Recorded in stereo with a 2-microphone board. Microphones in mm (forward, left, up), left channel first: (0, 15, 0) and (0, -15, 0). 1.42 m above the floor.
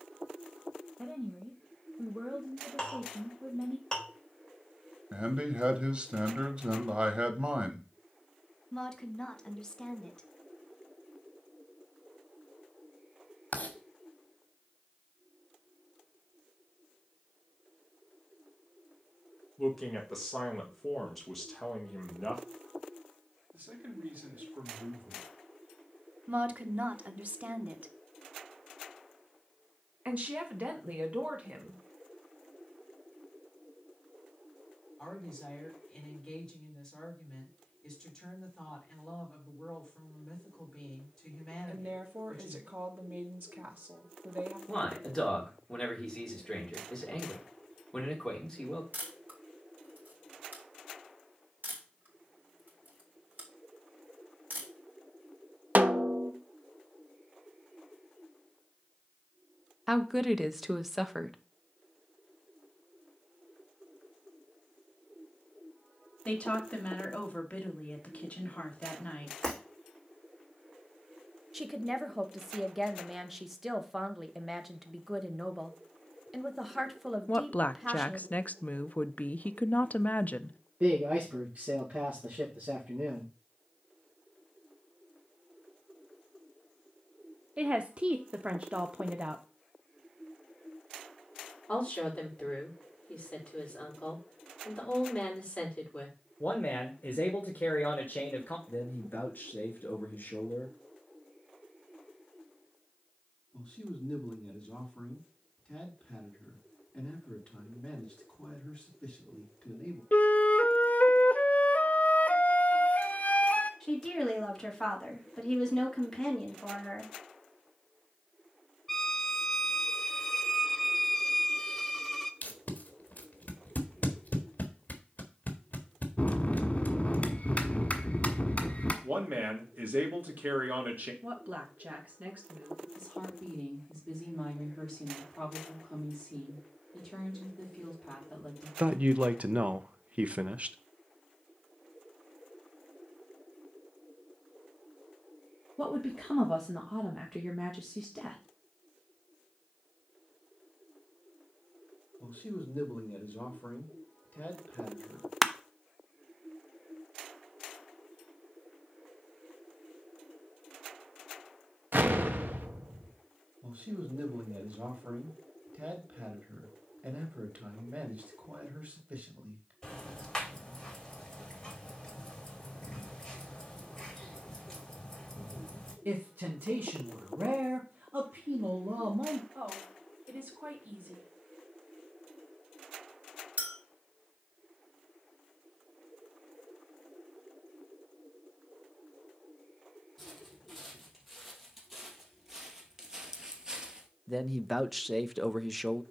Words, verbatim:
At any rate, we whirled into the station with many... Andy had his standards and I had mine. Maud could not understand it. Looking at the silent forms was telling him nothing. The second reason is for movement. Maud could not understand it. And she evidently adored him. Our desire in engaging in this argument is to turn the thought and love of the world from a mythical being to humanity. And therefore is it called the Maiden's Castle, for they have... Why, a dog, whenever he sees a stranger, is angry. When an acquaintance, he will... How good it is to have suffered. They talked the matter over bitterly at the kitchen hearth that night. She could never hope to see again the man she still fondly imagined to be good and noble, and with a heart full of what deep Blackjack's passionate... next move would be, he could not imagine. Big icebergs sailed past the ship this afternoon. It has teeth, the French doll pointed out. I'll show them through, he said to his uncle, and the old man assented with, one man is able to carry on a chain of com- Then he vouchsafed over his shoulder. While she was nibbling at his offering, Tad patted her, and after a time managed to quiet her sufficiently to enable her. She dearly loved her father, but he was no companion for her. One man is able to carry on a chain. What Blackjack's next move? His heart beating, his busy mind rehearsing the probable coming scene, he turned into the field path that led to... Thought you'd like to know, he finished. What would become of us in the autumn after your Majesty's death? While she was nibbling at his offering, Tad patted her. While she was nibbling at his offering, Tad patted her, and after a time managed to quiet her sufficiently. If temptation were rare, a penal law might... Oh, it is quite easy. Then he vouchsafed over his shoulder.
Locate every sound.
1.0 s a woman speaking: 10° right (ahead or behind), 1.0 m
2.8 s a clink: 20° left (ahead or behind), 3.5 m
5.1 s a man speaking: 35° right (ahead or behind), 1.3 m
8.7 s a woman speaking: 20° left (ahead or behind), 1.1 m
13.5 s writing: 60° left (ahead or behind), 1.6 m
19.6 s a man speaking: centre (ahead or behind), 1.9 m
23.5 s a man speaking: 65° right (ahead or behind), 3.5 m
26.3 s a woman speaking: 55° right (ahead or behind), 1.0 m
30.1 s a woman speaking: 50° right (ahead or behind), 2.5 m
35.0 s a woman speaking: 15° left (ahead or behind), 4.5 m
41.7 s a woman speaking: 70° right (ahead or behind), 1.6 m
44.7 s a man speaking: 10° left (ahead or behind), 3 m
48.9 s a camera shutter: 70° right (ahead or behind), 3.5 m
55.8 s a snare drum: 60° right (ahead or behind), 0.9 m
59.9 s a woman speaking: 5° right (ahead or behind), 0.9 m
66.2 s a woman speaking: 40° left (ahead or behind), 2 m
69.4 s breaking glass: 15° left (ahead or behind), 4.5 m
71.5 s a woman speaking: 10° right (ahead or behind), 1.3 m
77.3 s a woman speaking: 50° left (ahead or behind), 0.5 m
80.8 s a man speaking: 55° right (ahead or behind), 2 m
87.6 s a woman speaking: 35° right (ahead or behind), 0.7 m
91.7 s a woman speaking: 35° left (ahead or behind), 4 m
96.4 s a man speaking: 65° left (ahead or behind), 1.3 m
98.7 s a man speaking: 70° left (ahead or behind), 3 m
103.5 s a man speaking: 25° left (ahead or behind), 4.5 m
110.1 s a flute: 45° left (ahead or behind), 0.6 m
113.8 s a woman speaking: 10° left (ahead or behind), 3.5 m
118.9 s a violin: 10° left (ahead or behind), 1.1 m
122.4 s tape being pulled: 60° left (ahead or behind), 1.4 m
126.2 s a bell: 45° left (ahead or behind), 1.3 m
129.0 s a man speaking: 65° right (ahead or behind), 2 m
131.2 s a woman speaking: 60° right (ahead or behind), 2.5 m
132.9 s a woman speaking: centre (ahead or behind), 3.5 m
138.8 s a man speaking: 45° right (ahead or behind), 0.7 m
145.8 s a woman speaking: centre (ahead or behind), 1.4 m
152.2 s a man speaking: 55° left (ahead or behind), 2.5 m
155.4 s crushing: centre (ahead or behind), 0.6 m
161.9 s an explosion: 85° right, 0.9 m
163.6 s a man speaking: 55° right (ahead or behind), 2.5 m
169.8 s ticking: 15° left (ahead or behind), 4.5 m
176.1 s a man speaking: 85° right, 1.7 m
179.6 s a woman speaking: 85° right, 2.5 m
183.6 s a clink: 60° right (ahead or behind), 2 m
190.2 s footsteps: centre (ahead or behind), 3 m; by 194.1 s 25° right (ahead or behind), 1.6 m
194.3 s a man speaking: 5° right (ahead or behind), 0.6 m